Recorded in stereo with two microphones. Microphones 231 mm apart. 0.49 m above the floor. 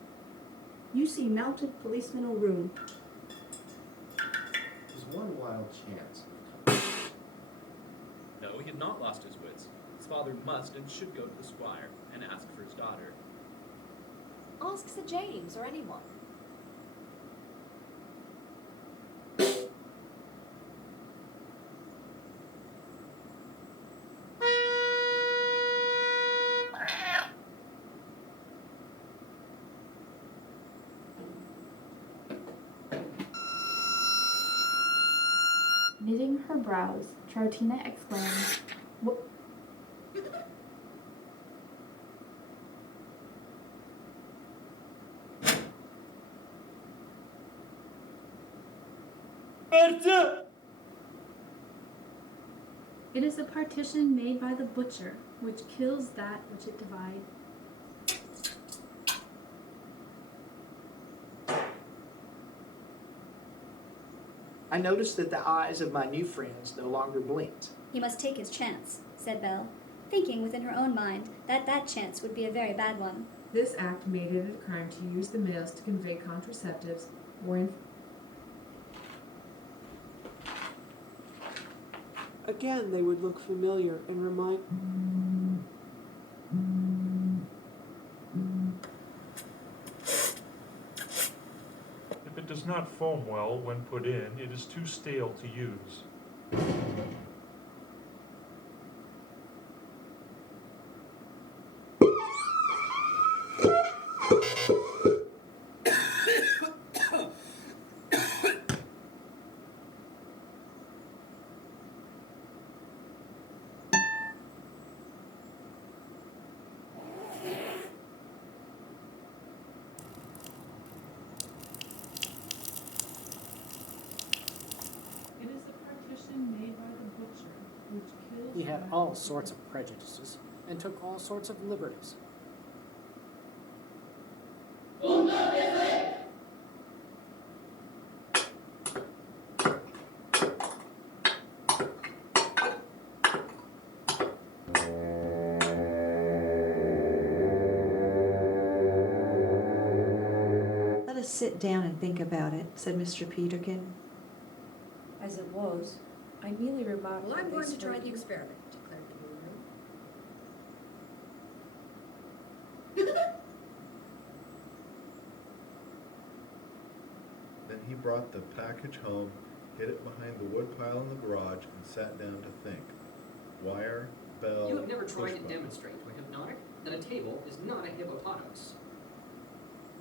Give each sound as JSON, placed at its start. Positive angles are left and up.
{"t": 0.9, "sound": "a woman speaking", "side_deg": 10, "distance_m": 6.0}
{"t": 2.8, "sound": "dripping", "side_deg": 35, "distance_m": 2.5}
{"t": 4.9, "sound": "a man speaking", "side_deg": 20, "distance_m": 6.0}
{"t": 6.7, "sound": "a snare drum", "side_deg": 10, "distance_m": 1.4}
{"t": 8.4, "sound": "a man speaking", "side_deg": 60, "distance_m": 1.6}
{"t": 14.6, "sound": "a woman speaking", "side_deg": 25, "distance_m": 1.2}
{"t": 19.4, "sound": "a snare drum", "side_deg": 50, "distance_m": 4.0}
{"t": 24.4, "sound": "a trumpet", "side_deg": 15, "distance_m": 6.5}
{"t": 26.7, "sound": "a cat meowing", "side_deg": -5, "distance_m": 0.5}
{"t": 31.2, "sound": "running footsteps", "side_deg": 35, "distance_m": 5.0}
{"t": 33.3, "sound": "a violin", "side_deg": 15, "distance_m": 0.6}
{"t": 36.0, "sound": "a woman speaking", "side_deg": -5, "distance_m": 3.5}
{"t": 38.1, "sound": "tearing paper", "side_deg": 50, "distance_m": 1.0}
{"t": 40.1, "sound": "a giggle", "side_deg": 45, "distance_m": 2.0}
{"t": 45.4, "sound": "a whoosh", "side_deg": 60, "distance_m": 0.8}
{"t": 49.7, "sound": "a scream", "side_deg": -5, "distance_m": 0.7}
{"t": 53.1, "sound": "a woman speaking", "side_deg": 10, "distance_m": 6.0}
{"t": 57.9, "sound": "a splash", "side_deg": -20, "distance_m": 3.0}
{"t": 61.5, "sound": "a gunshot", "side_deg": 15, "distance_m": 5.5}
{"t": 64.7, "sound": "a man speaking", "side_deg": -5, "distance_m": 1.3}
{"t": 67.9, "sound": "a woman speaking", "side_deg": 40, "distance_m": 1.5}
{"t": 73.5, "sound": "a woman speaking", "side_deg": 20, "distance_m": 7.0}
{"t": 77.8, "sound": "footsteps", "side_deg": -30, "distance_m": 4.5}
{"t": 79.4, "sound": "footsteps", "side_deg": 20, "distance_m": 4.0}
{"t": 82.4, "sound": "a woman speaking", "side_deg": -20, "distance_m": 1.1}
{"t": 84.7, "sound": "a phone buzzing", "side_deg": 10, "distance_m": 6.5}
{"t": 88.8, "sound": "a squeak", "side_deg": 60, "distance_m": 0.6}
{"t": 92.2, "sound": "a man speaking", "side_deg": 5, "distance_m": 1.9}
{"t": 96.5, "sound": "an explosion", "side_deg": 50, "distance_m": 5.0}
{"t": 102.0, "sound": "a scream", "side_deg": -10, "distance_m": 4.0}
{"t": 104.4, "sound": "a buzzer", "side_deg": 5, "distance_m": 1.5}
{"t": 105.8, "sound": "a cough", "side_deg": 45, "distance_m": 1.5}
{"t": 108.7, "sound": "a thud", "side_deg": -5, "distance_m": 1.8}
{"t": 113.9, "sound": "a guitar", "side_deg": 45, "distance_m": 1.2}
{"t": 116.9, "sound": "a zipper", "side_deg": 5, "distance_m": 4.0}
{"t": 120.0, "sound": "dripping", "side_deg": 0, "distance_m": 1.3}
{"t": 125.4, "sound": "a woman speaking", "side_deg": 40, "distance_m": 4.5}
{"t": 128.5, "sound": "a man speaking", "side_deg": -15, "distance_m": 1.0}
{"t": 135.0, "sound": "a shout", "side_deg": 50, "distance_m": 4.5}
{"t": 138.3, "sound": "chopping", "side_deg": 10, "distance_m": 4.0}
{"t": 144.7, "sound": "singing", "side_deg": -15, "distance_m": 1.9}
{"t": 151.1, "sound": "a woman speaking", "side_deg": 0, "distance_m": 1.2}
{"t": 155.2, "sound": "a woman speaking", "side_deg": -10, "distance_m": 3.0}
{"t": 157.2, "sound": "a woman speaking", "side_deg": 60, "distance_m": 2.0}
{"t": 163.0, "sound": "a giggle", "side_deg": 30, "distance_m": 4.0}
{"t": 167.7, "sound": "a man speaking", "side_deg": 65, "distance_m": 1.6}
{"t": 174.6, "sound": "a man speaking", "side_deg": 50, "distance_m": 5.0}